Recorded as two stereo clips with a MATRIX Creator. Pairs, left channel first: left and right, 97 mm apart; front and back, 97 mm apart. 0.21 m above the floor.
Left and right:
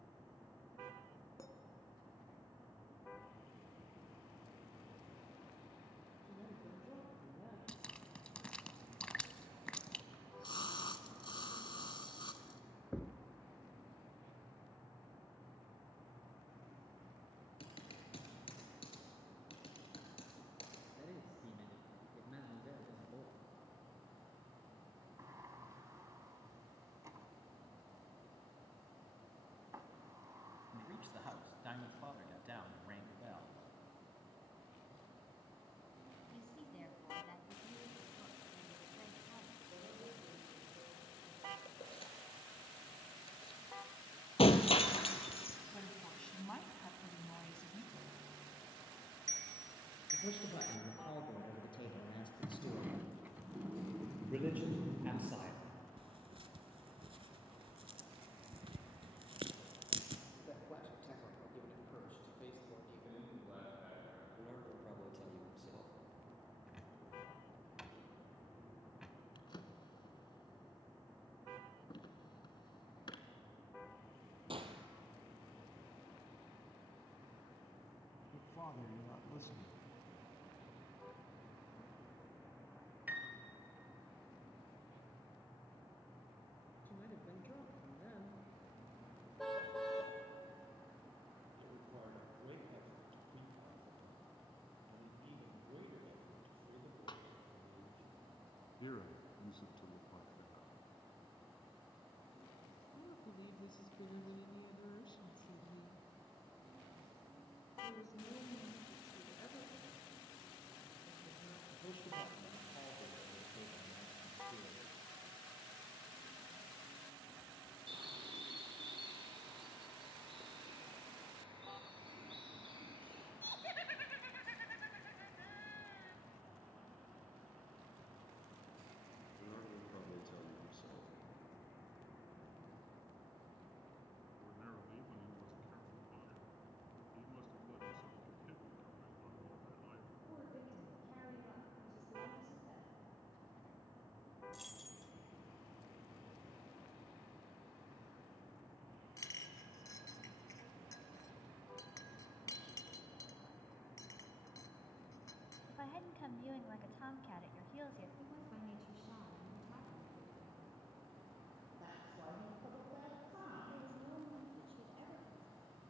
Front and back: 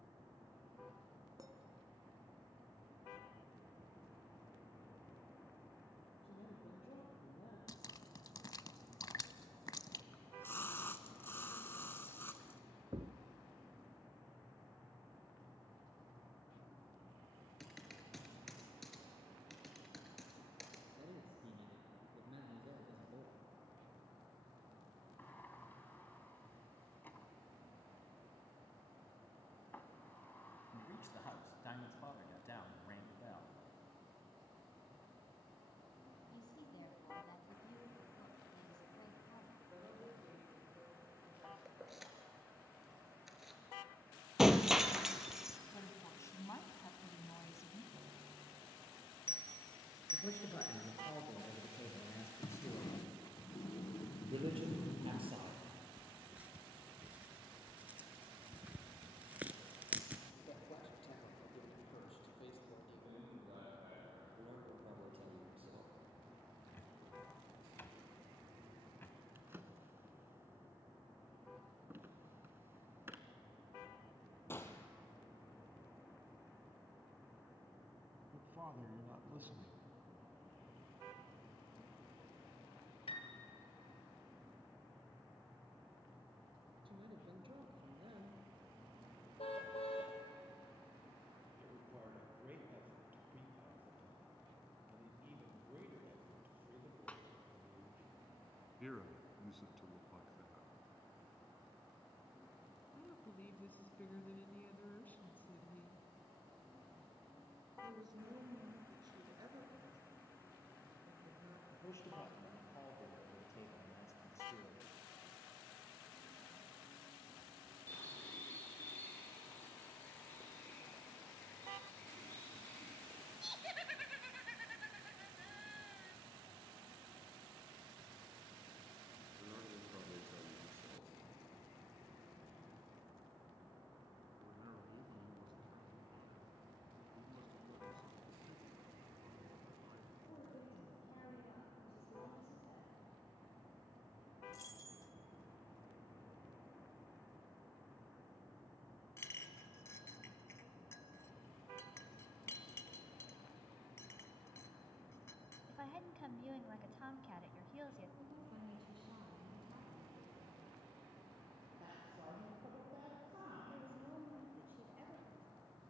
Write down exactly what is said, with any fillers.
When they reached the house, Diamond's father got down and rang the bell. You see, therefore, that the beautiful book in the great house. But of course, she might have heard a noise in it. He pushed a button on the call board over the table and asked for the steward. Religion outside. That flash of talent will give it a first to face the ordeal. Bernard will probably tell you himself. But Father, you're not listening. She might have been drunk from then. It required a great effort to keep out of the dark, and an even greater effort to hear the voice of religion. Hira isn't to look like that. I don't believe this is bigger than any other ocean, said he. There was no one who'd ever come. But it was not. He pushed a button on the call board over the table and asked for the steward. Bernard will probably tell you himself. Ordinarily, when he wasn't careful about it, he must have let himself get thinking about it quite all that night. Poor Dickon, carry on. He's as long as his head. If I hadn't come mewing like a tomcat at your heels yet, it was by nature shy and untidy, said Dickon. That's why he put up that sign. There was no one who should ever come.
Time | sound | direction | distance
1.4 | a clink | 140° left | 1.5 m
6.2 | a woman speaking | straight ahead | 5 m
7.7 | dripping | 15° left | 0.6 m
10.1 | a splash | 65° left | 1.1 m
12.9 | a thud | 175° left | 0.9 m
17.6 | typing on a keyboard | 90° left | 3 m
21.0 | a man speaking | 170° right | 2.5 m
25.2 | a sliding door | 60° right | 1.5 m
30.7 | a man speaking | 30° right | 1.6 m
36.3 | a woman speaking | 10° left | 2 m
39.6 | a woman speaking | 105° right | 9 m
41.6 | keys jangling | 95° left | 2.5 m
44.4 | breaking glass | 95° left | 1.3 m
45.7 | a woman speaking | 20° left | 1.8 m
47.9 | a bicycle bell | 145° right | 3 m
50.1 | a man speaking | 60° left | 4 m
52.4 | a sliding door | 25° right | 0.8 m
54.3 | a man speaking | 165° right | 4.5 m
56.0 | tearing paper | 105° right | 1.1 m
60.4 | a man speaking | 15° left | 5.5 m
62.9 | a man speaking | 165° right | 9 m
64.4 | a man speaking | straight behind | 5.5 m
66.7 | a cupboard door | 15° right | 1.6 m
69.3 | a drawer | 115° left | 1.3 m
74.5 | a gunshot | 65° right | 1.6 m
78.3 | a man speaking | 125° left | 1.4 m
83.1 | a piano | 15° right | 1.8 m
86.8 | a woman speaking | 160° left | 3 m
89.4 | a car horn | straight ahead | 3.5 m
91.6 | a man speaking | 110° right | 6 m
97.1 | a snare drum | 75° left | 1.6 m
98.8 | a man speaking | 90° left | 1.6 m
103.0 | a woman speaking | 70° left | 1.8 m
107.8 | a woman speaking | 140° left | 3.5 m
111.7 | a man speaking | 60° left | 5 m
117.9 | a bird | 65° right | 3.5 m
123.4 | laughter | 100° left | 1.0 m
129.4 | a man speaking | 120° left | 3 m
134.4 | a man speaking | 170° right | 2.5 m
140.3 | a woman speaking | 20° right | 7.5 m
144.5 | keys jangling | 5° right | 0.8 m
149.2 | a clink | 50° left | 1.4 m
155.7 | a woman speaking | 125° left | 1.2 m
158.2 | a woman speaking | 175° right | 2.5 m
161.8 | a woman speaking | 140° right | 6.5 m
163.7 | a woman speaking | 110° right | 5 m